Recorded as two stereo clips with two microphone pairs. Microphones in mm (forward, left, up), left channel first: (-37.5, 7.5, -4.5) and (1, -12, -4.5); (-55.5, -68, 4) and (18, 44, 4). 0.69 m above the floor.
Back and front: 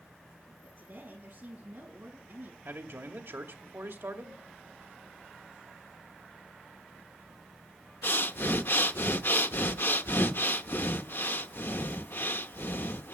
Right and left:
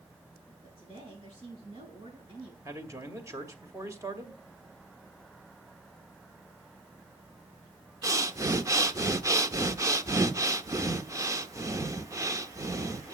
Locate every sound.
0.6 s a woman speaking: 10° left, 8.5 m
2.6 s a man speaking: 10° right, 2.5 m
8.0 s breathing: 125° left, 0.8 m